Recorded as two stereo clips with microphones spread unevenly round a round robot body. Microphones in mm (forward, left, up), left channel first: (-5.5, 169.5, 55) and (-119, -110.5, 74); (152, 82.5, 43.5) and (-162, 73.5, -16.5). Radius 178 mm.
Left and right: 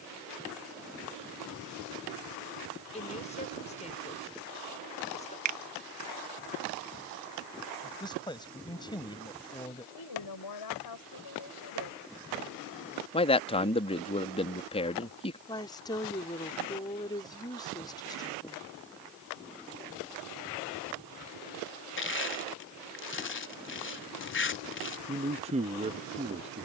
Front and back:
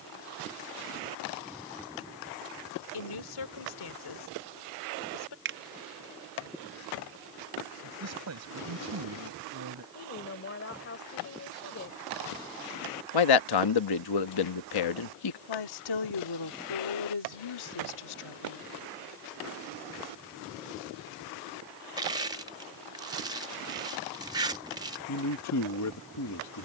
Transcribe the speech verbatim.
In new circumstances, this At this place, we continued toward... You know more about House By that time, the bridge will have been repaired, and he... Lie still, you little fool. It is useless to struggle. He knew, too, where the pool stood.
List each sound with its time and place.
2.9 s a woman speaking: 5° right
5.5 s a finger snap: 130° right
7.8 s a man speaking: 145° left
9.9 s a woman speaking: 45° left
13.1 s a man speaking: 5° right
15.5 s a woman speaking: 10° right
22.0 s crushing: 110° left
25.1 s a man speaking: 40° right